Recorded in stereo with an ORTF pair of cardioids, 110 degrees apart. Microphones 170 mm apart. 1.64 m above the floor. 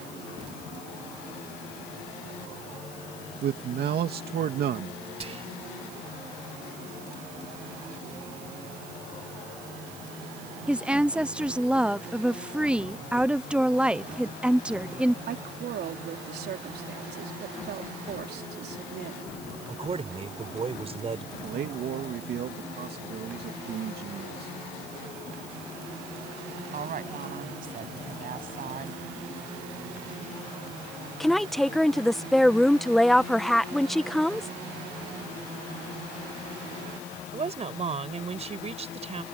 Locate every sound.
3.4 s a man speaking: 60° right
5.2 s whispering: 30° right
10.7 s a woman speaking: 5° right
15.3 s a woman speaking: 60° right
19.7 s a man speaking: 35° right
21.4 s a man speaking: 60° right
26.7 s a woman speaking: 50° right
31.2 s a woman speaking: straight ahead
37.3 s a woman speaking: 35° right